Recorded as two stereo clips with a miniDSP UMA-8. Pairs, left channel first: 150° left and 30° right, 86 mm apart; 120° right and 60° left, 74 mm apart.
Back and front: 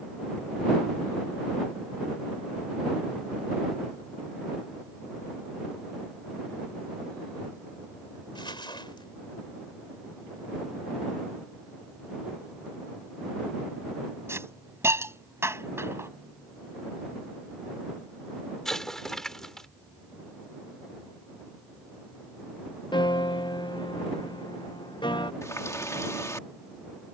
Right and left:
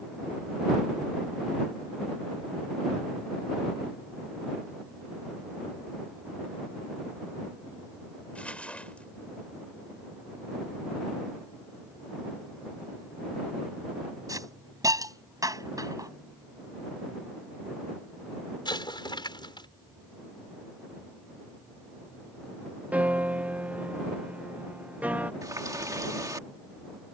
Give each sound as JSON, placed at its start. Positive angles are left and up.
{"t": 8.3, "sound": "crumpling", "azimuth_deg": 165}
{"t": 14.3, "sound": "a hiss", "azimuth_deg": 25}
{"t": 18.6, "sound": "an explosion", "azimuth_deg": -125}
{"t": 22.9, "sound": "a piano", "azimuth_deg": 130}
{"t": 25.4, "sound": "a running tap", "azimuth_deg": 100}